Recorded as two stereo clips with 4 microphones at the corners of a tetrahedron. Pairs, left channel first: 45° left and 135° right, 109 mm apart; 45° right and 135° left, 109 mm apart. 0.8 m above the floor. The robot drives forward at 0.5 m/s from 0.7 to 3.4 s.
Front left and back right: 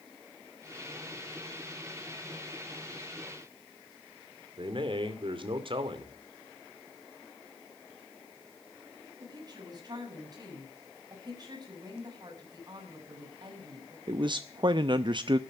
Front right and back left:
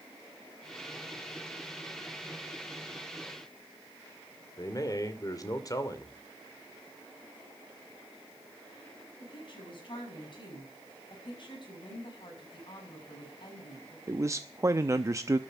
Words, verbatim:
They may, there's no telling. The picture was charming too, a picture to win the heart of the onlooker with envy. It was quite an understood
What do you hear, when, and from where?
4.6 s a man speaking: 100° right, 2.5 m
9.2 s a woman speaking: 85° right, 6.5 m
14.1 s a man speaking: 170° right, 0.7 m